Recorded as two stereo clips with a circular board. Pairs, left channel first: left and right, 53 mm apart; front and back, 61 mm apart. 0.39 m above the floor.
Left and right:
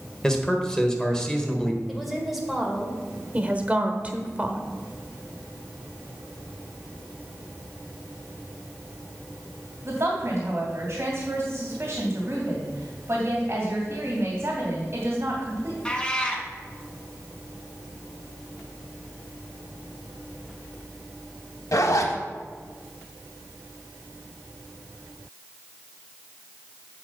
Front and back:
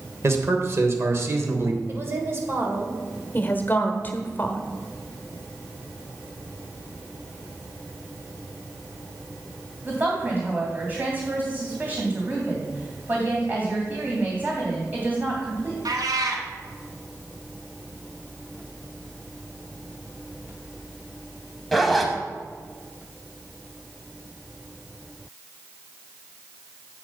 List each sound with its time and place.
0.2 s a man speaking: 165° left, 1.3 m
1.9 s a woman speaking: 175° right, 1.7 m
3.3 s a woman speaking: 40° right, 0.9 m
9.8 s a woman speaking: 125° right, 2.5 m
15.8 s a cat meowing: 165° left, 1.1 m
21.7 s a zipper: 90° left, 1.0 m